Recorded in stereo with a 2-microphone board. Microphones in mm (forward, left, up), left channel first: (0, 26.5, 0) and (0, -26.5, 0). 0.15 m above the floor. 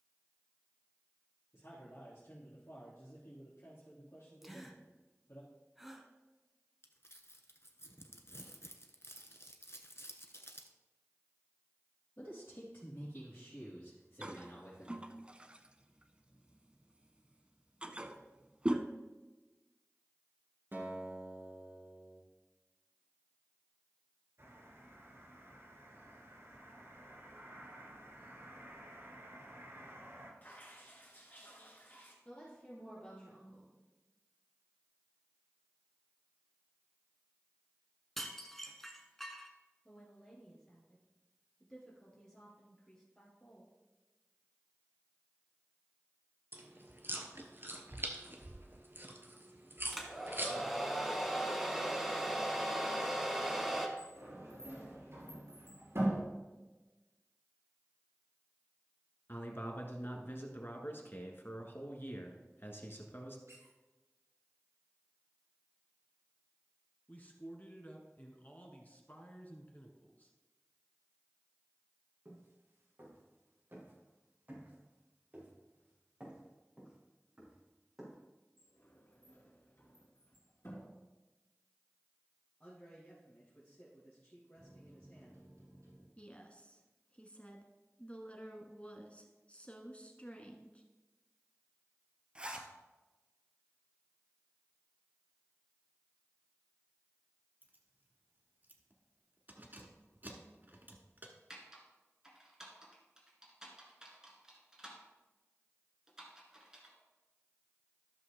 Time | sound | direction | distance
1.5 | a man speaking | 50° left (ahead or behind) | 3.5 m
4.4 | a gasp | 5° right (ahead or behind) | 0.9 m
6.8 | crumpling | 55° left (ahead or behind) | 0.8 m
12.2 | a man speaking | 35° left (ahead or behind) | 4.5 m
14.2 | a toilet flushing | 20° right (ahead or behind) | 0.6 m
20.7 | a guitar | 45° right (ahead or behind) | 1.9 m
24.4 | a bird | 50° right (ahead or behind) | 1.9 m
30.4 | dripping | 35° left (ahead or behind) | 1.8 m
32.2 | a woman speaking | 15° left (ahead or behind) | 3.5 m
38.2 | dishes clattering | 5° left (ahead or behind) | 1.0 m
39.9 | a woman speaking | 10° left (ahead or behind) | 2.5 m
46.5 | chewing | 45° right (ahead or behind) | 1.1 m
49.9 | a hair dryer | centre (ahead or behind) | 1.3 m
54.0 | a sliding door | 55° right (ahead or behind) | 3.5 m
59.3 | a man speaking | 45° left (ahead or behind) | 1.5 m
63.5 | a squeak | 65° right (ahead or behind) | 3.5 m
67.1 | a man speaking | 30° left (ahead or behind) | 1.3 m
72.2 | footsteps | 50° right (ahead or behind) | 5 m
78.6 | a sliding door | 55° left (ahead or behind) | 2.5 m
82.6 | a man speaking | 25° left (ahead or behind) | 3.5 m
84.6 | a microwave | 70° right (ahead or behind) | 3.5 m
86.2 | a woman speaking | 25° left (ahead or behind) | 1.3 m
92.3 | a zipper | 20° right (ahead or behind) | 1.0 m
97.6 | keys jangling | 40° right (ahead or behind) | 1.3 m
101.5 | typing on a keyboard | 15° right (ahead or behind) | 2 m